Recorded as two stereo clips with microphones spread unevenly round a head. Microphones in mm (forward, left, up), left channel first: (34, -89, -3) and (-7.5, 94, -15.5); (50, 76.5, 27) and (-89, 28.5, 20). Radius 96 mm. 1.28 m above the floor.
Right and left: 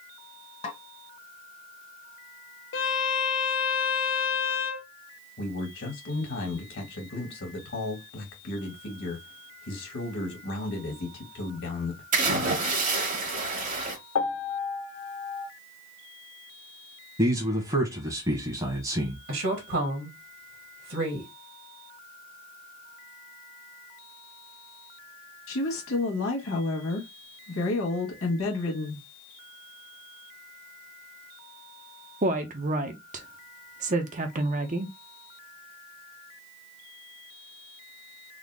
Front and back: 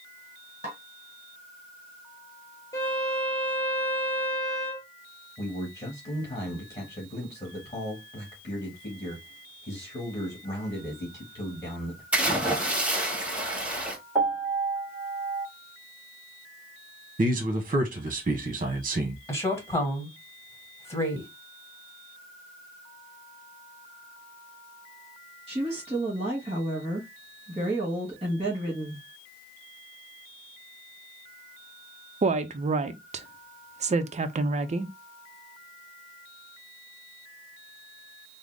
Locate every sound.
0.6 s a snare drum: 115° right, 1.5 m
2.7 s a violin: 55° right, 0.5 m
5.4 s a man speaking: 50° right, 1.9 m
12.1 s a splash: 120° left, 1.3 m
14.2 s a piano: 75° right, 1.5 m
17.2 s a man speaking: 165° left, 1.0 m
19.3 s a woman speaking: 90° left, 1.7 m
25.5 s a woman speaking: 100° right, 1.5 m
32.2 s a woman speaking: 155° left, 0.6 m